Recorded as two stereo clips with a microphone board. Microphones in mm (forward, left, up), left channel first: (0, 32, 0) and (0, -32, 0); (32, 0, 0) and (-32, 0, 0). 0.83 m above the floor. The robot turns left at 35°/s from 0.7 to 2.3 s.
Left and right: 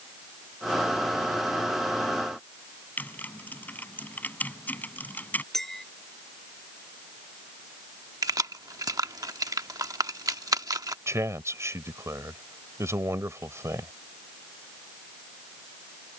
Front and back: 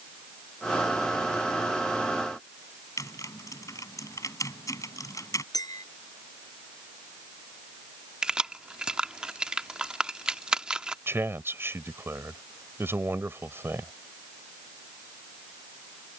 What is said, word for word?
Chance, she declared, is a wonderful thing.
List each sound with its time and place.
3.0 s typing on a keyboard: 30° left
5.5 s a clink: 5° left
8.2 s keys jangling: 105° right
11.1 s a man speaking: 130° right